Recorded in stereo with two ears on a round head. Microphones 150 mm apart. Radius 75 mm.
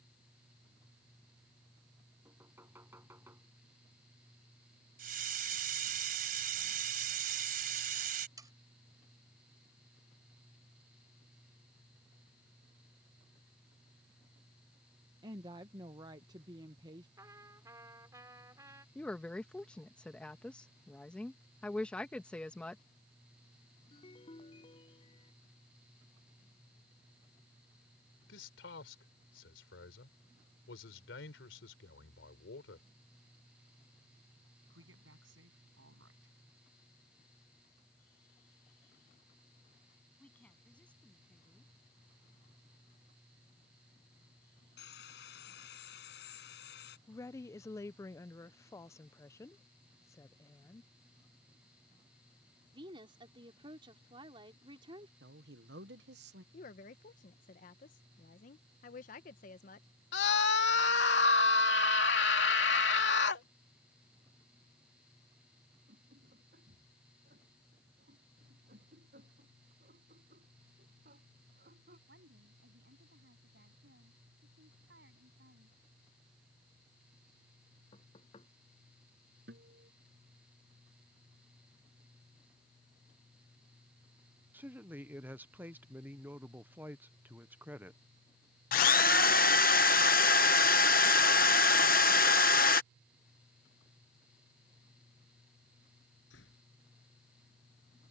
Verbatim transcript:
And I've no right to be impatient. You are very fortunate, said Athos, rising. I wish I could say as much. This task, says Fraser, was as dangerous as going by water. Can we get back safe? All right. We can't resist them if they do. Reddy is laboring under a false impression, said Anne. Venus, at the approach of twilight, returned. No, he loaded his sling. You are very fortunate, said Athos, rising. I wish I could say as much. Ah! One day, as he entered the house of that hill, he seemed tired and silent. Certainly it has placed many notable flights to its credit.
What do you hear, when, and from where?
2.2 s knocking: 15° right (ahead or behind)
5.0 s a hiss: 55° right (ahead or behind)
8.4 s sawing: 20° right (ahead or behind)
15.2 s a woman speaking: 25° right (ahead or behind)
17.2 s a trumpet: 20° right (ahead or behind)
18.9 s a woman speaking: 5° left (ahead or behind)
23.9 s a ringtone: 30° left (ahead or behind)
28.3 s a man speaking: 80° left
34.7 s a woman speaking: 85° right
40.2 s a woman speaking: 10° left (ahead or behind)
44.8 s sawing: 70° left (ahead or behind)
47.1 s a woman speaking: 20° left (ahead or behind)
52.7 s a woman speaking: 30° right (ahead or behind)
55.2 s a woman speaking: 70° right (ahead or behind)
56.5 s a woman speaking: 50° left (ahead or behind)
60.1 s a scream: 75° left (ahead or behind)
65.9 s laughter: 55° right (ahead or behind)
72.1 s a woman speaking: 65° right (ahead or behind)
77.9 s knocking: 35° left (ahead or behind)
79.5 s a guitar: 70° right (ahead or behind)
84.5 s a man speaking: 10° right (ahead or behind)
88.7 s a drill: 55° left (ahead or behind)
96.3 s a door slam: 85° left